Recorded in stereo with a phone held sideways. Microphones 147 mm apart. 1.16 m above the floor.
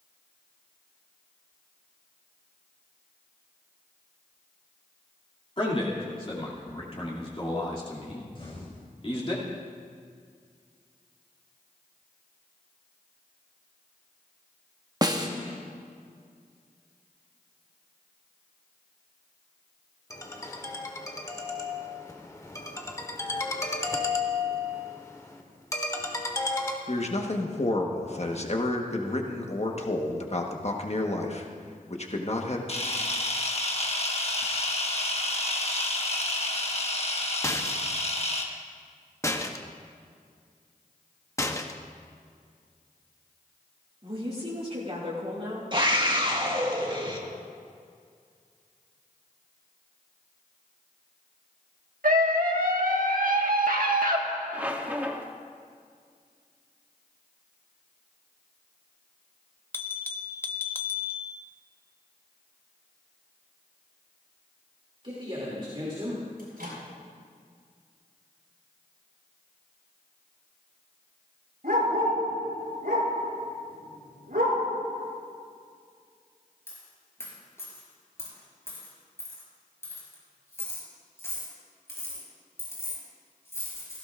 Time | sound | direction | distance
5.6 | a man speaking | 35° left (ahead or behind) | 2.5 m
8.3 | an explosion | 40° left (ahead or behind) | 3.5 m
15.0 | a snare drum | 25° right (ahead or behind) | 0.9 m
20.1 | a ringtone | 20° left (ahead or behind) | 1.2 m
26.9 | a man speaking | 45° left (ahead or behind) | 1.3 m
32.7 | a camera shutter | 45° left (ahead or behind) | 1.3 m
37.4 | a rattle | 20° left (ahead or behind) | 0.8 m
44.0 | a woman speaking | 45° right (ahead or behind) | 2 m
45.7 | a scream | 30° right (ahead or behind) | 1.6 m
52.0 | a scream | 70° right (ahead or behind) | 1.6 m
54.5 | a squeak | 10° right (ahead or behind) | 0.8 m
59.7 | a bell | 15° left (ahead or behind) | 0.8 m
65.0 | a man speaking | 35° right (ahead or behind) | 2.5 m
66.4 | a microwave | 80° right | 5.5 m
71.6 | a dog barking | 70° right (ahead or behind) | 6 m
76.7 | a dropped coin | 20° left (ahead or behind) | 5 m